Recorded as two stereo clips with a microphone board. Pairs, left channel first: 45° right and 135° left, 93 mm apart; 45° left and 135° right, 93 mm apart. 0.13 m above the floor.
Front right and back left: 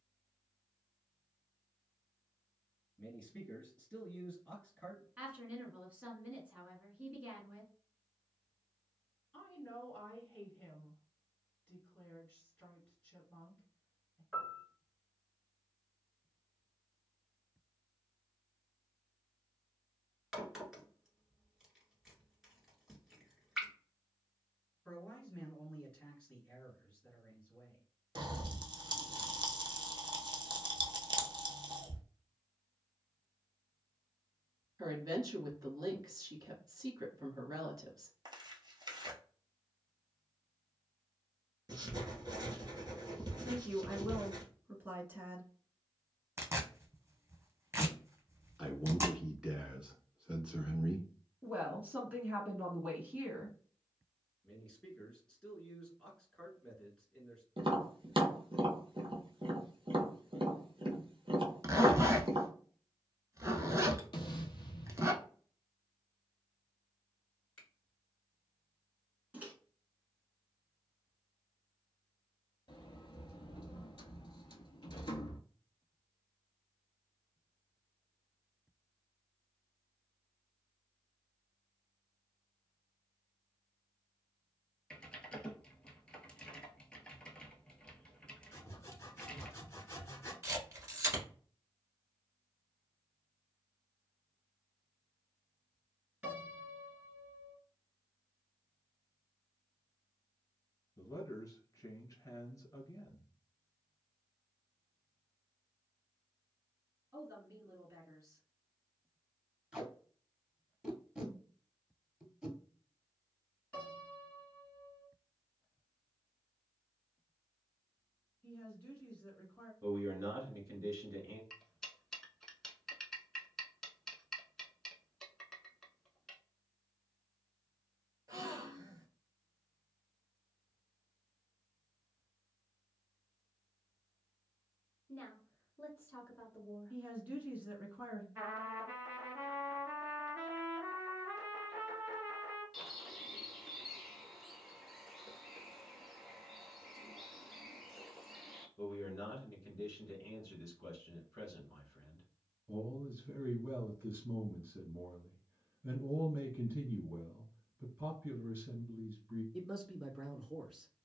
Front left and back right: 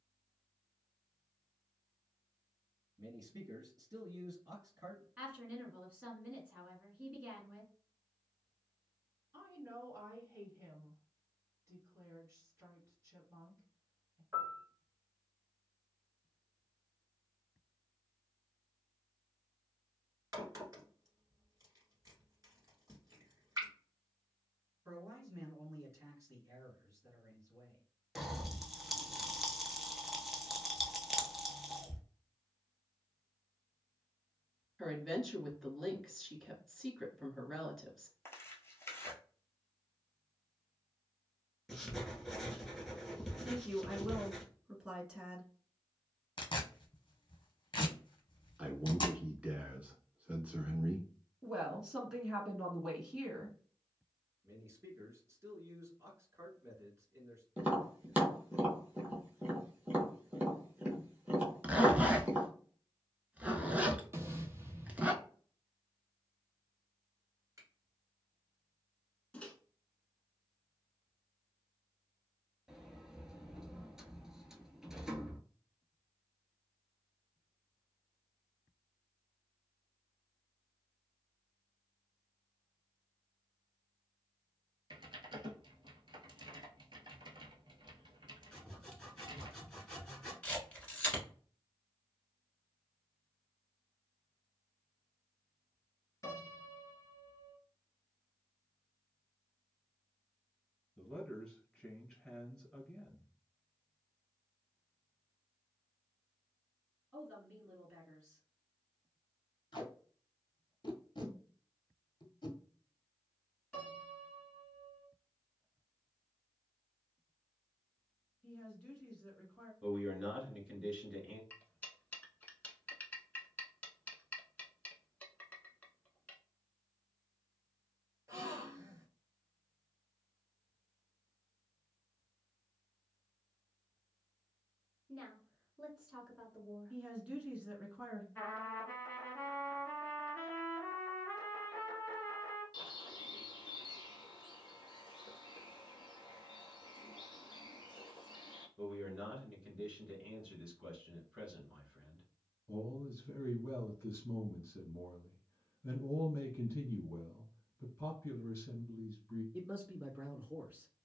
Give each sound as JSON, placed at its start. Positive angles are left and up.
{"t": 3.0, "sound": "a man speaking", "azimuth_deg": -120, "distance_m": 2.0}
{"t": 5.2, "sound": "a woman speaking", "azimuth_deg": 175, "distance_m": 1.6}
{"t": 9.3, "sound": "a woman speaking", "azimuth_deg": -110, "distance_m": 1.9}
{"t": 14.3, "sound": "a piano", "azimuth_deg": -125, "distance_m": 1.8}
{"t": 20.3, "sound": "a crack", "azimuth_deg": -140, "distance_m": 1.4}
{"t": 24.9, "sound": "a man speaking", "azimuth_deg": -115, "distance_m": 2.0}
{"t": 28.1, "sound": "a pop", "azimuth_deg": 140, "distance_m": 0.5}
{"t": 34.8, "sound": "a woman speaking", "azimuth_deg": 135, "distance_m": 1.4}
{"t": 38.2, "sound": "tearing paper", "azimuth_deg": 105, "distance_m": 0.6}
{"t": 41.7, "sound": "writing", "azimuth_deg": 135, "distance_m": 1.0}
{"t": 43.5, "sound": "a woman speaking", "azimuth_deg": 155, "distance_m": 1.1}
{"t": 46.4, "sound": "tearing paper", "azimuth_deg": 70, "distance_m": 1.1}
{"t": 48.6, "sound": "a man speaking", "azimuth_deg": -165, "distance_m": 1.1}
{"t": 51.4, "sound": "a woman speaking", "azimuth_deg": 160, "distance_m": 1.1}
{"t": 54.4, "sound": "a man speaking", "azimuth_deg": -120, "distance_m": 1.3}
{"t": 57.6, "sound": "tapping", "azimuth_deg": 155, "distance_m": 0.9}
{"t": 61.6, "sound": "a zipper", "azimuth_deg": 160, "distance_m": 0.5}
{"t": 64.1, "sound": "an explosion", "azimuth_deg": -75, "distance_m": 0.6}
{"t": 67.6, "sound": "a finger snap", "azimuth_deg": -115, "distance_m": 1.8}
{"t": 69.3, "sound": "a microwave", "azimuth_deg": 95, "distance_m": 0.9}
{"t": 72.7, "sound": "a sliding door", "azimuth_deg": -50, "distance_m": 0.6}
{"t": 84.9, "sound": "typing on a keyboard", "azimuth_deg": -125, "distance_m": 0.7}
{"t": 88.5, "sound": "sawing", "azimuth_deg": -30, "distance_m": 1.2}
{"t": 90.4, "sound": "a camera shutter", "azimuth_deg": 110, "distance_m": 1.3}
{"t": 96.2, "sound": "a piano", "azimuth_deg": 65, "distance_m": 1.7}
{"t": 101.0, "sound": "a man speaking", "azimuth_deg": -40, "distance_m": 1.6}
{"t": 107.1, "sound": "a woman speaking", "azimuth_deg": 145, "distance_m": 1.9}
{"t": 109.7, "sound": "tape being pulled", "azimuth_deg": 55, "distance_m": 0.9}
{"t": 113.7, "sound": "a piano", "azimuth_deg": -5, "distance_m": 1.7}
{"t": 118.4, "sound": "a woman speaking", "azimuth_deg": -15, "distance_m": 1.4}
{"t": 119.8, "sound": "a man speaking", "azimuth_deg": 150, "distance_m": 1.4}
{"t": 121.5, "sound": "cutlery clinking", "azimuth_deg": 30, "distance_m": 0.6}
{"t": 128.3, "sound": "a gasp", "azimuth_deg": 175, "distance_m": 0.6}
{"t": 135.1, "sound": "a woman speaking", "azimuth_deg": -55, "distance_m": 1.2}
{"t": 136.9, "sound": "a woman speaking", "azimuth_deg": 175, "distance_m": 1.1}
{"t": 138.3, "sound": "a trumpet", "azimuth_deg": 95, "distance_m": 1.5}
{"t": 142.7, "sound": "a bird", "azimuth_deg": 50, "distance_m": 0.7}
{"t": 148.8, "sound": "a man speaking", "azimuth_deg": -65, "distance_m": 1.5}
{"t": 152.7, "sound": "a man speaking", "azimuth_deg": 90, "distance_m": 1.5}
{"t": 159.5, "sound": "a man speaking", "azimuth_deg": -140, "distance_m": 1.3}